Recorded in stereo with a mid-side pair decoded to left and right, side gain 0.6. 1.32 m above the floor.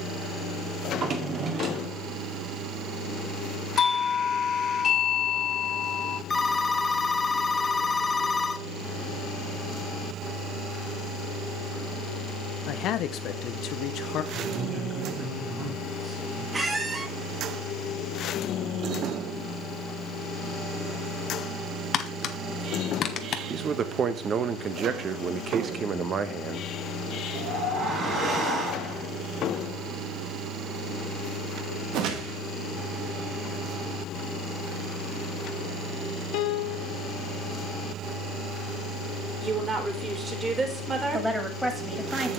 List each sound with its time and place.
0.8 s a drawer: 45° right, 2 m
3.8 s a doorbell: 40° left, 0.9 m
6.3 s a phone ringing: 15° left, 0.8 m
12.7 s a man speaking: 55° left, 0.7 m
14.3 s a man speaking: 30° right, 4 m
16.5 s a squeak: 25° right, 1.4 m
21.9 s tapping: 50° left, 1.0 m
23.5 s a man speaking: 40° right, 1.1 m
27.4 s a whoosh: 45° right, 4 m
31.9 s a whoosh: 65° right, 1.5 m
36.3 s a piano: 70° left, 0.6 m
39.4 s a woman speaking: 30° right, 3 m
41.1 s a woman speaking: 5° right, 2.5 m